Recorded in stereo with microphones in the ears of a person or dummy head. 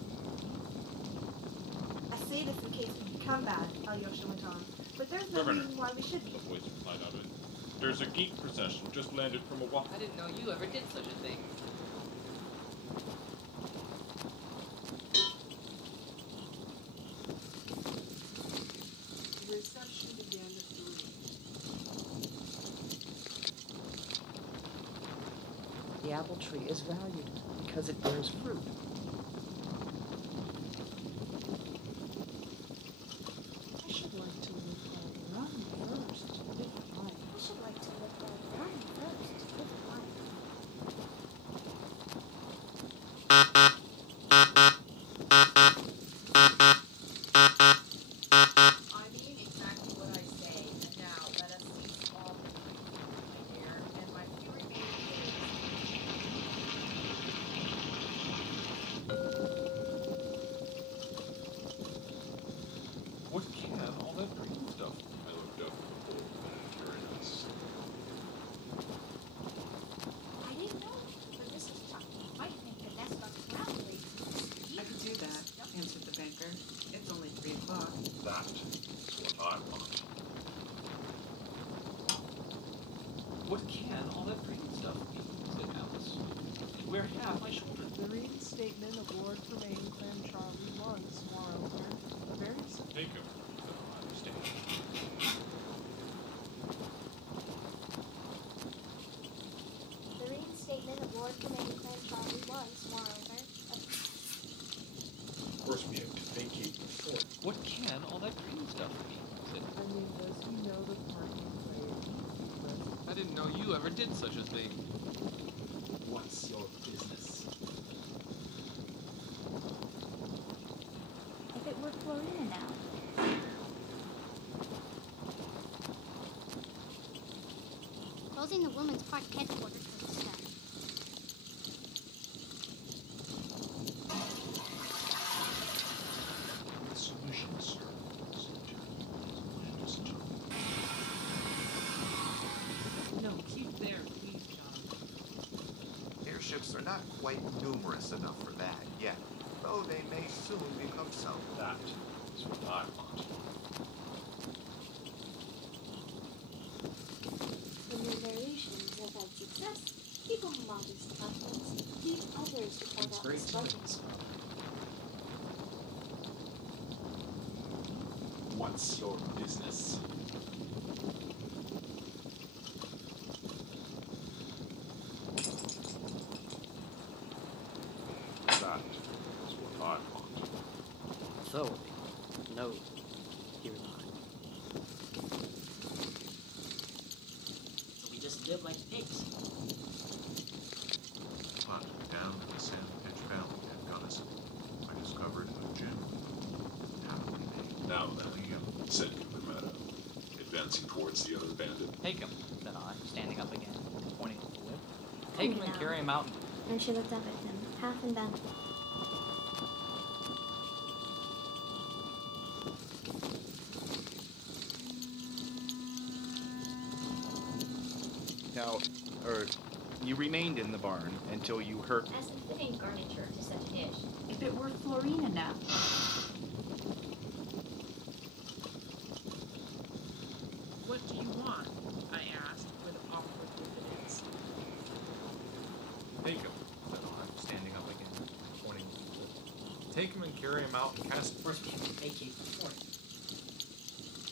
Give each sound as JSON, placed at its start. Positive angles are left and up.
{"t": 2.1, "sound": "a woman speaking", "side_deg": -15, "distance_m": 1.2}
{"t": 5.3, "sound": "a man speaking", "side_deg": 50, "distance_m": 0.8}
{"t": 9.9, "sound": "a man speaking", "side_deg": 5, "distance_m": 1.2}
{"t": 15.1, "sound": "a cowbell", "side_deg": 15, "distance_m": 4.0}
{"t": 19.4, "sound": "a woman speaking", "side_deg": 55, "distance_m": 3.0}
{"t": 26.0, "sound": "a woman speaking", "side_deg": -5, "distance_m": 0.7}
{"t": 28.0, "sound": "a whoosh", "side_deg": -15, "distance_m": 0.9}
{"t": 33.8, "sound": "a woman speaking", "side_deg": -40, "distance_m": 1.4}
{"t": 37.3, "sound": "a woman speaking", "side_deg": 20, "distance_m": 2.0}
{"t": 43.3, "sound": "an alarm", "side_deg": 30, "distance_m": 0.5}
{"t": 48.9, "sound": "a woman speaking", "side_deg": 20, "distance_m": 4.0}
{"t": 54.7, "sound": "boiling", "side_deg": 40, "distance_m": 2.5}
{"t": 59.1, "sound": "a clink", "side_deg": 70, "distance_m": 1.6}
{"t": 63.3, "sound": "a man speaking", "side_deg": 35, "distance_m": 1.2}
{"t": 65.2, "sound": "a man speaking", "side_deg": 60, "distance_m": 3.5}
{"t": 70.4, "sound": "a woman speaking", "side_deg": 20, "distance_m": 2.5}
{"t": 74.8, "sound": "a woman speaking", "side_deg": 55, "distance_m": 2.5}
{"t": 78.2, "sound": "a man speaking", "side_deg": 50, "distance_m": 3.5}
{"t": 82.1, "sound": "a snare drum", "side_deg": 40, "distance_m": 0.6}
{"t": 83.5, "sound": "a man speaking", "side_deg": 40, "distance_m": 3.0}
{"t": 88.0, "sound": "a woman speaking", "side_deg": 55, "distance_m": 0.7}
{"t": 92.9, "sound": "a man speaking", "side_deg": -40, "distance_m": 1.3}
{"t": 94.4, "sound": "a zipper", "side_deg": 40, "distance_m": 3.0}
{"t": 100.2, "sound": "a woman speaking", "side_deg": 20, "distance_m": 1.1}
{"t": 103.9, "sound": "tearing paper", "side_deg": 55, "distance_m": 3.5}
{"t": 105.7, "sound": "a man speaking", "side_deg": -40, "distance_m": 1.8}
{"t": 107.4, "sound": "a man speaking", "side_deg": 40, "distance_m": 0.6}
{"t": 109.8, "sound": "a woman speaking", "side_deg": 70, "distance_m": 0.8}
{"t": 113.1, "sound": "a man speaking", "side_deg": 80, "distance_m": 0.7}
{"t": 116.0, "sound": "a man speaking", "side_deg": 35, "distance_m": 1.7}
{"t": 121.5, "sound": "a woman speaking", "side_deg": 10, "distance_m": 0.8}
{"t": 123.2, "sound": "hammering", "side_deg": -50, "distance_m": 1.2}
{"t": 128.3, "sound": "a woman speaking", "side_deg": 80, "distance_m": 0.6}
{"t": 134.1, "sound": "a toilet flushing", "side_deg": 25, "distance_m": 1.9}
{"t": 136.8, "sound": "a man speaking", "side_deg": 20, "distance_m": 4.0}
{"t": 140.5, "sound": "a hair dryer", "side_deg": -65, "distance_m": 1.1}
{"t": 143.2, "sound": "a woman speaking", "side_deg": -70, "distance_m": 0.6}
{"t": 146.2, "sound": "a man speaking", "side_deg": 75, "distance_m": 1.4}
{"t": 151.6, "sound": "a man speaking", "side_deg": 30, "distance_m": 3.0}
{"t": 157.9, "sound": "a woman speaking", "side_deg": 45, "distance_m": 3.5}
{"t": 163.0, "sound": "a man speaking", "side_deg": -80, "distance_m": 0.7}
{"t": 168.5, "sound": "a man speaking", "side_deg": -5, "distance_m": 2.5}
{"t": 175.4, "sound": "keys jangling", "side_deg": 60, "distance_m": 3.5}
{"t": 178.6, "sound": "a man speaking", "side_deg": 25, "distance_m": 1.0}
{"t": 181.4, "sound": "a man speaking", "side_deg": 0, "distance_m": 0.5}
{"t": 188.0, "sound": "a man speaking", "side_deg": 75, "distance_m": 2.5}
{"t": 191.7, "sound": "a man speaking", "side_deg": -75, "distance_m": 1.1}
{"t": 197.9, "sound": "a man speaking", "side_deg": 50, "distance_m": 3.5}
{"t": 202.0, "sound": "a man speaking", "side_deg": 0, "distance_m": 0.8}
{"t": 205.3, "sound": "a woman speaking", "side_deg": -10, "distance_m": 1.6}
{"t": 208.4, "sound": "a violin", "side_deg": 20, "distance_m": 1.9}
{"t": 214.7, "sound": "a flute", "side_deg": 15, "distance_m": 4.0}
{"t": 218.5, "sound": "a man speaking", "side_deg": -5, "distance_m": 0.6}
{"t": 222.1, "sound": "a woman speaking", "side_deg": -40, "distance_m": 1.9}
{"t": 224.3, "sound": "a woman speaking", "side_deg": 5, "distance_m": 3.0}
{"t": 225.6, "sound": "a drill", "side_deg": 15, "distance_m": 3.5}
{"t": 230.8, "sound": "a woman speaking", "side_deg": -65, "distance_m": 1.0}
{"t": 236.2, "sound": "a man speaking", "side_deg": -55, "distance_m": 1.0}
{"t": 241.4, "sound": "a man speaking", "side_deg": 45, "distance_m": 2.5}